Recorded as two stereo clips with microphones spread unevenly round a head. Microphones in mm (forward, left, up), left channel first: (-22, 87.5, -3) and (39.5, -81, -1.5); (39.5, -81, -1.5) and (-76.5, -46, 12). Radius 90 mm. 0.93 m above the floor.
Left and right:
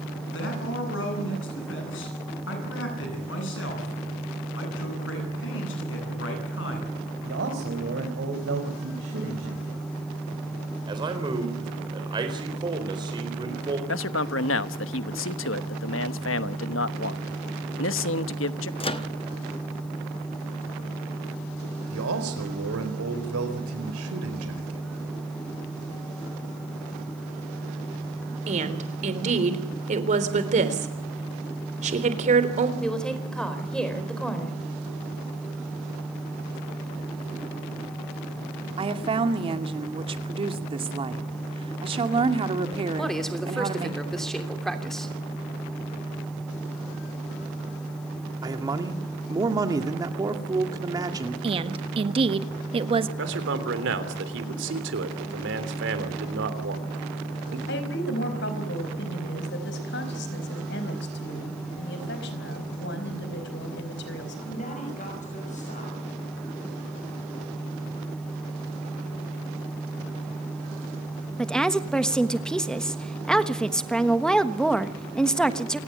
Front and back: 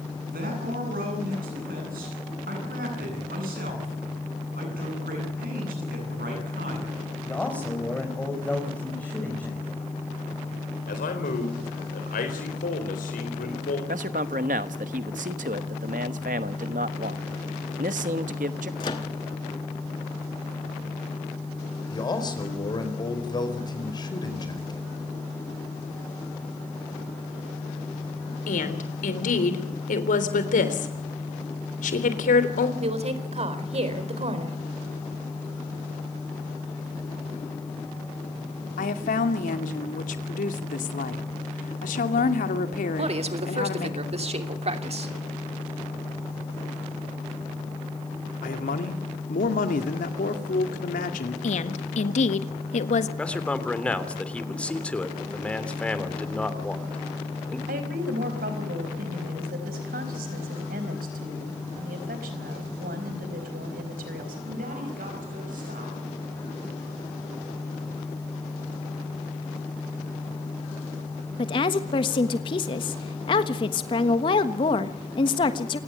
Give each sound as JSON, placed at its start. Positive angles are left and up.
{"t": 0.3, "sound": "a man speaking", "azimuth_deg": 135, "distance_m": 9.5}
{"t": 7.2, "sound": "a man speaking", "azimuth_deg": -95, "distance_m": 4.5}
{"t": 10.9, "sound": "a man speaking", "azimuth_deg": -5, "distance_m": 4.0}
{"t": 13.9, "sound": "a man speaking", "azimuth_deg": 125, "distance_m": 1.1}
{"t": 18.8, "sound": "a microwave", "azimuth_deg": 50, "distance_m": 1.1}
{"t": 21.9, "sound": "a man speaking", "azimuth_deg": -70, "distance_m": 4.5}
{"t": 28.5, "sound": "a woman speaking", "azimuth_deg": -20, "distance_m": 3.5}
{"t": 32.8, "sound": "a woman speaking", "azimuth_deg": -165, "distance_m": 4.0}
{"t": 38.8, "sound": "a woman speaking", "azimuth_deg": -10, "distance_m": 2.5}
{"t": 43.0, "sound": "a man speaking", "azimuth_deg": -160, "distance_m": 3.0}
{"t": 48.4, "sound": "a man speaking", "azimuth_deg": 0, "distance_m": 1.9}
{"t": 51.4, "sound": "a woman speaking", "azimuth_deg": -10, "distance_m": 1.5}
{"t": 53.2, "sound": "a man speaking", "azimuth_deg": -95, "distance_m": 3.0}
{"t": 57.7, "sound": "a woman speaking", "azimuth_deg": 140, "distance_m": 4.5}
{"t": 64.5, "sound": "a woman speaking", "azimuth_deg": 160, "distance_m": 6.5}
{"t": 71.4, "sound": "a woman speaking", "azimuth_deg": 25, "distance_m": 1.4}